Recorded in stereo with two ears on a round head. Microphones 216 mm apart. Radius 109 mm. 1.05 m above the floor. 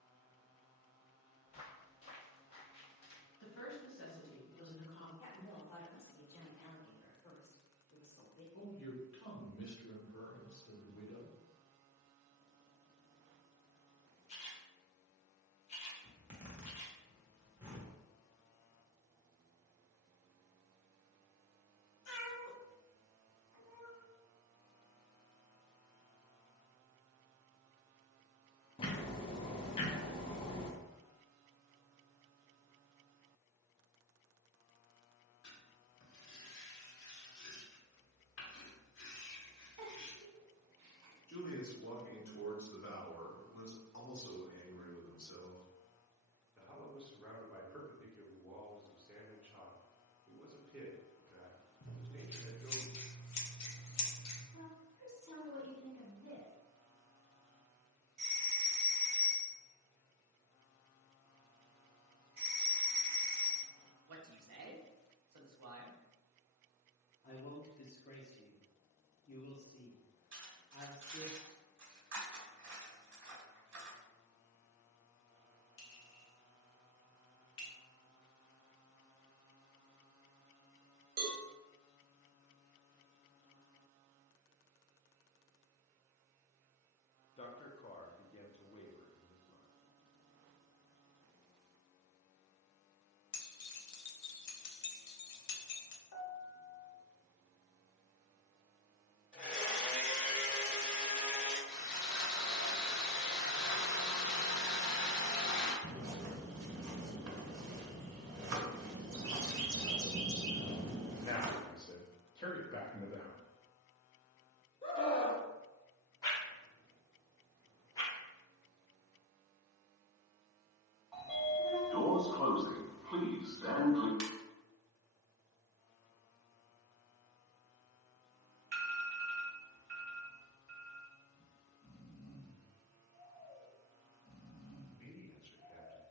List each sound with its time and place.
1.5 s footsteps: 30° left (ahead or behind), 1.3 m; by 3.3 s 25° left (ahead or behind), 2 m
3.4 s a woman speaking: 60° left (ahead or behind), 1.3 m
5.2 s a woman speaking: 25° left (ahead or behind), 1.4 m
8.5 s a man speaking: 55° left (ahead or behind), 1.5 m
14.3 s a camera shutter: 30° left (ahead or behind), 0.8 m
16.0 s a zipper: 5° right (ahead or behind), 0.8 m
22.1 s a cat meowing: 75° left (ahead or behind), 1.3 m
28.8 s ticking: 25° left (ahead or behind), 0.5 m
35.4 s writing: 55° left (ahead or behind), 1.4 m
39.8 s a giggle: 65° right (ahead or behind), 1.1 m
41.3 s a man speaking: 40° left (ahead or behind), 1.6 m
46.6 s a man speaking: 5° right (ahead or behind), 1.1 m
51.8 s scissors: 80° left, 1.1 m
54.5 s a woman speaking: 30° left (ahead or behind), 2.0 m
58.2 s a doorbell: 50° right (ahead or behind), 1.5 m
64.1 s a man speaking: 75° right (ahead or behind), 0.9 m
67.2 s a man speaking: 35° left (ahead or behind), 0.8 m
70.3 s cutlery clinking: 55° right (ahead or behind), 1.4 m
75.8 s a clink: 55° left (ahead or behind), 1.1 m
81.2 s a cowbell: 45° right (ahead or behind), 0.7 m
87.4 s a man speaking: 25° left (ahead or behind), 0.5 m
93.3 s keys jangling: 55° left (ahead or behind), 0.6 m
96.1 s a piano: 70° left (ahead or behind), 0.7 m
99.3 s a blender: 5° left (ahead or behind), 1.2 m
101.7 s sawing: 85° left, 1.6 m
105.8 s a bird: 60° right (ahead or behind), 1.5 m
111.2 s a man speaking: 20° left (ahead or behind), 0.8 m
114.8 s a scream: 25° left (ahead or behind), 0.7 m
116.2 s a whoosh: 15° left (ahead or behind), 0.6 m
121.1 s a sliding door: 5° right (ahead or behind), 0.7 m
124.2 s a ringtone: 60° right (ahead or behind), 0.8 m
128.7 s an alarm: 40° right (ahead or behind), 1.4 m
131.3 s snoring: 50° left (ahead or behind), 1.0 m
135.0 s a man speaking: 30° left (ahead or behind), 1.8 m